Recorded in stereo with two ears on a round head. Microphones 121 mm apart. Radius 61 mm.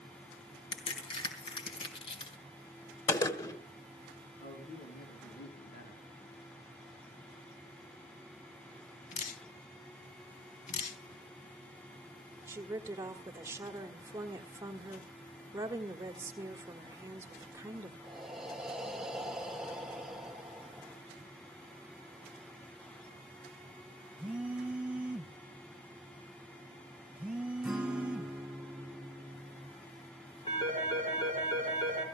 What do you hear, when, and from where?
0.7 s a crack: 45° left (ahead or behind), 4 m
3.1 s a gunshot: 25° left (ahead or behind), 1.3 m
4.4 s a man speaking: 60° left (ahead or behind), 6 m
9.1 s dripping: 60° left (ahead or behind), 1.1 m
12.5 s a woman speaking: 20° right (ahead or behind), 1.4 m
18.0 s breathing: 5° right (ahead or behind), 1.0 m
24.2 s a phone buzzing: 10° right (ahead or behind), 0.7 m
27.6 s a guitar: 5° right (ahead or behind), 5 m
30.5 s a phone ringing: 35° left (ahead or behind), 4.5 m